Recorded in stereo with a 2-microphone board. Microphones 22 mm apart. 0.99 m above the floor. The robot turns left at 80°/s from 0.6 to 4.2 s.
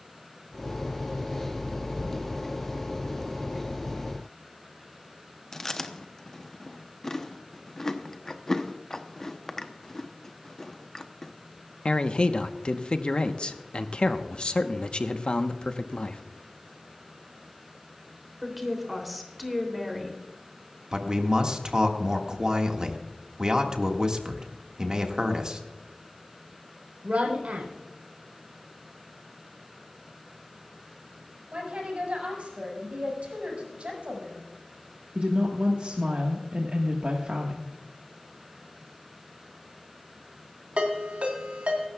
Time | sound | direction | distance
5.5 | chewing | 15° left (ahead or behind) | 0.9 m
11.8 | a man speaking | 45° left (ahead or behind) | 1.0 m
18.4 | a woman speaking | 5° right (ahead or behind) | 3 m
20.9 | a man speaking | 30° right (ahead or behind) | 1.9 m
27.0 | a woman speaking | 80° right | 4 m
31.5 | a woman speaking | 65° right (ahead or behind) | 6.5 m
35.1 | a woman speaking | 65° right (ahead or behind) | 1.6 m
40.8 | a ringtone | 65° right (ahead or behind) | 4 m